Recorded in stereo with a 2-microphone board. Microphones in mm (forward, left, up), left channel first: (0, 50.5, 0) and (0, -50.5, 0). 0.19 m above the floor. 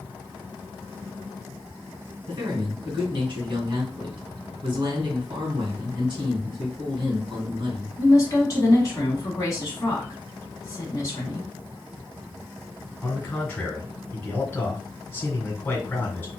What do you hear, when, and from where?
2.3 s a man speaking: 50° right (ahead or behind), 2.5 m
8.0 s a woman speaking: 35° left (ahead or behind), 1.3 m
13.0 s a man speaking: 20° left (ahead or behind), 1.4 m